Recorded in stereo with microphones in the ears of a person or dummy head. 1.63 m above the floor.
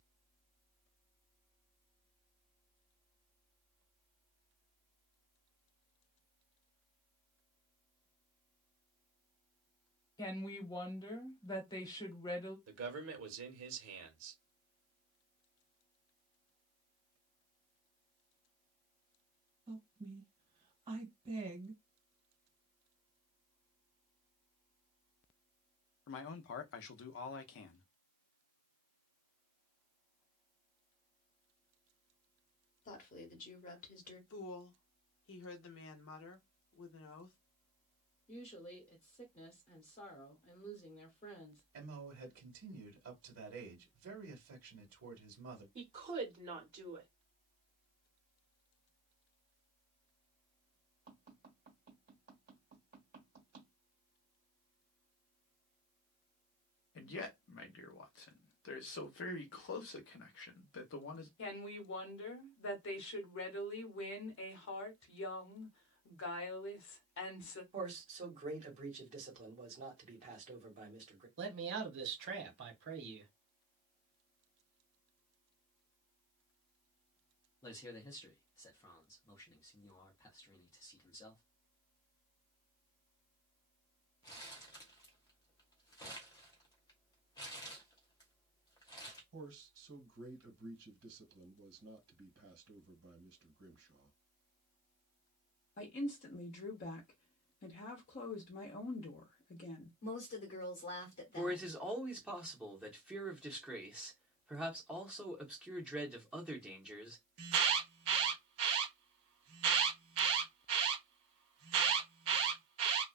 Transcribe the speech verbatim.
Can we wonder that they should readily... The government was in his hands. Help me, I beg. For my own part, I shall do all I can. Thoughtfully, the Jew rubbed his dirt. Fool, he heard the man mutter, with an oath. Usually, it's sickness and sorrow and losing their friends. Emo had continued, up to that age, very affectionate toward his mother. He could not do it. And yet, my dear Watson, there is so very close a connection that the one is... Can we wonder that they should readily win a heart young, guileless, and... Of course, so great a breach of discipline was not to be passed over by Mister Gray. Let me out of this trap, I pray you. Let us hear the history, said Franz, motioning Signor Pastrini to seat himself. Of course, so great a breach of discipline was not to be passed over by Mister Grimshaw. I instantly drew back and half closed my own door again. Most of the girls laughed at that. For it is always possible that fear of disgrace, perhaps also obscure dread of other dangers,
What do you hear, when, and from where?
10.2 s a woman speaking: 20° left (ahead or behind), 1.0 m
12.7 s a man speaking: 75° right (ahead or behind), 1.0 m
19.7 s a woman speaking: 30° right (ahead or behind), 1.4 m
26.1 s a man speaking: 60° left (ahead or behind), 0.5 m
32.9 s a woman speaking: 45° left (ahead or behind), 0.9 m
34.3 s a woman speaking: 70° left (ahead or behind), 0.6 m
38.3 s a woman speaking: 30° left (ahead or behind), 0.9 m
41.7 s a man speaking: 80° right, 1.1 m
45.8 s a woman speaking: 45° right (ahead or behind), 1.1 m
51.1 s tapping: 55° right (ahead or behind), 1.1 m
57.0 s a man speaking: 60° left (ahead or behind), 0.8 m
61.4 s a woman speaking: 65° left (ahead or behind), 0.9 m
67.7 s a man speaking: 40° right (ahead or behind), 1.3 m
71.4 s a man speaking: 70° right (ahead or behind), 1.3 m
77.6 s a man speaking: 15° left (ahead or behind), 0.6 m
84.2 s crumpling: 20° left (ahead or behind), 0.9 m
89.3 s a man speaking: 75° right (ahead or behind), 1.3 m
95.8 s a woman speaking: 40° left (ahead or behind), 0.7 m
100.0 s a woman speaking: 55° left (ahead or behind), 0.9 m
101.4 s a man speaking: 5° right (ahead or behind), 0.8 m
107.4 s an alarm: 70° right (ahead or behind), 0.7 m